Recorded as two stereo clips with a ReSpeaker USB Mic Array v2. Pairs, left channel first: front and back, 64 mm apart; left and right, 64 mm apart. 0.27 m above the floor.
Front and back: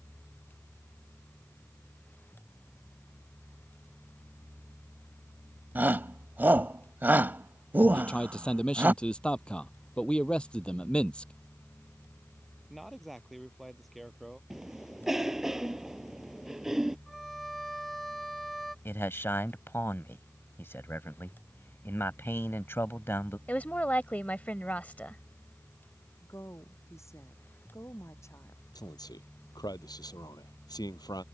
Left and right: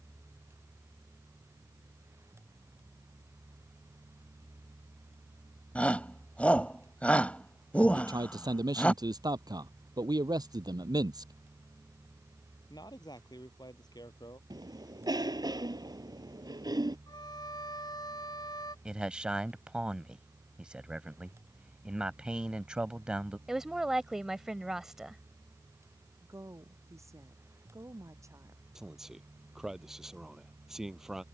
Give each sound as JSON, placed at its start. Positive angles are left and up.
{"t": 5.8, "sound": "a shout", "azimuth_deg": 145}
{"t": 7.9, "sound": "a man speaking", "azimuth_deg": -75}
{"t": 12.7, "sound": "a man speaking", "azimuth_deg": 90}
{"t": 14.5, "sound": "a cough", "azimuth_deg": -95}
{"t": 17.1, "sound": "a violin", "azimuth_deg": 85}
{"t": 18.9, "sound": "a man speaking", "azimuth_deg": -20}
{"t": 23.5, "sound": "a woman speaking", "azimuth_deg": -15}
{"t": 26.2, "sound": "a woman speaking", "azimuth_deg": -45}
{"t": 28.8, "sound": "a man speaking", "azimuth_deg": -5}